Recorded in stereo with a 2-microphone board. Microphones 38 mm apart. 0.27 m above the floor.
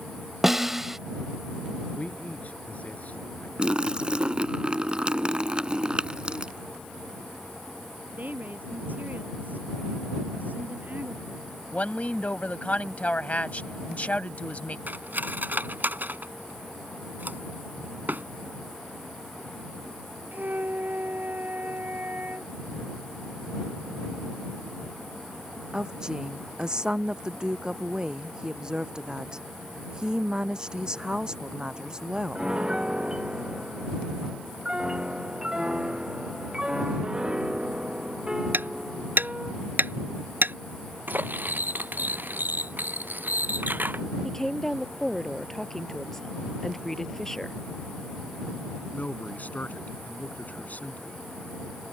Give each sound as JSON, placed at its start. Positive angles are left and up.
{"t": 0.4, "sound": "a snare drum", "side_deg": -10}
{"t": 1.9, "sound": "a man speaking", "side_deg": 45}
{"t": 3.6, "sound": "a splash", "side_deg": -25}
{"t": 8.1, "sound": "a woman speaking", "side_deg": -55}
{"t": 11.7, "sound": "a woman speaking", "side_deg": 45}
{"t": 14.9, "sound": "cutlery clinking", "side_deg": -65}
{"t": 20.3, "sound": "a flute", "side_deg": -60}
{"t": 25.7, "sound": "a woman speaking", "side_deg": -25}
{"t": 32.4, "sound": "a piano", "side_deg": -25}
{"t": 38.5, "sound": "hammering", "side_deg": -75}
{"t": 41.1, "sound": "cutlery clinking", "side_deg": -65}
{"t": 44.2, "sound": "a woman speaking", "side_deg": 10}
{"t": 48.9, "sound": "a man speaking", "side_deg": 50}